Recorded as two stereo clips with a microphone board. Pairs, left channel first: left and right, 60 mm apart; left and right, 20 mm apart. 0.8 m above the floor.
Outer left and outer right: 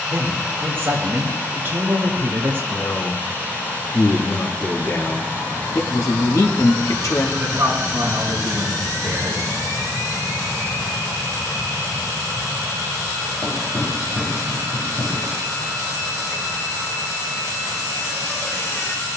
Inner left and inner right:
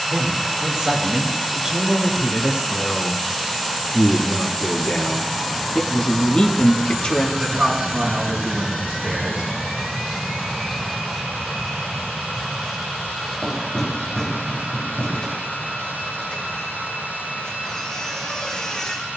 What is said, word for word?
One one second, it can you only commit it so you would not go down? Yeah, with the meat in the picture end of the top pile would be on the stairs.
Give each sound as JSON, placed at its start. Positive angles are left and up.
{"t": 0.1, "sound": "a man speaking", "side_deg": -40, "distance_m": 2.5}
{"t": 2.7, "sound": "a man speaking", "side_deg": 45, "distance_m": 1.2}
{"t": 5.8, "sound": "a man speaking", "side_deg": 65, "distance_m": 1.5}
{"t": 7.4, "sound": "a man speaking", "side_deg": -45, "distance_m": 6.5}
{"t": 13.4, "sound": "knocking", "side_deg": 50, "distance_m": 3.5}